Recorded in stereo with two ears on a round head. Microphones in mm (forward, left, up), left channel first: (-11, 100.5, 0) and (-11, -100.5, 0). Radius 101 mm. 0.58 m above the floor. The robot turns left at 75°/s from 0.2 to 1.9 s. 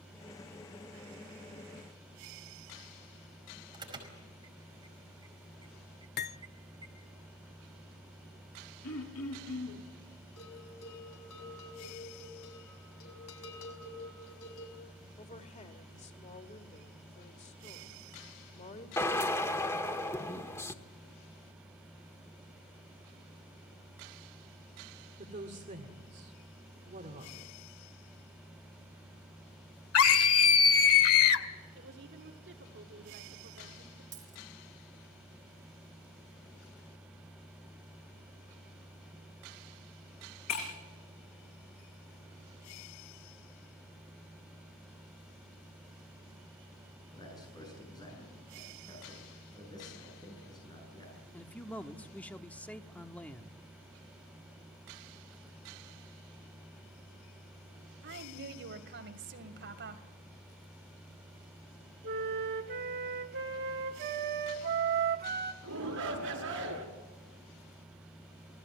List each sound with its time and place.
3.7 s an alarm: 20° right (ahead or behind), 5 m
6.2 s cutlery clinking: 45° left (ahead or behind), 0.6 m
8.8 s throat clearing: 80° left, 4.5 m
10.4 s a bell: 75° left (ahead or behind), 6 m
15.2 s a woman speaking: 30° left (ahead or behind), 2.0 m
19.0 s a drill: 10° left (ahead or behind), 1.1 m
25.2 s a woman speaking: 35° right (ahead or behind), 2 m
29.9 s a scream: 70° left (ahead or behind), 1.9 m
31.8 s a woman speaking: 50° right (ahead or behind), 1.9 m
34.1 s a dropped coin: 35° right (ahead or behind), 5 m
40.5 s breaking glass: 85° left, 7 m
47.1 s a man speaking: 20° left (ahead or behind), 7.5 m
51.3 s a man speaking: 5° left (ahead or behind), 1.1 m
58.0 s a woman speaking: 55° right (ahead or behind), 2.5 m
62.0 s a flute: 45° right (ahead or behind), 1.4 m
65.6 s a shout: 60° right (ahead or behind), 7 m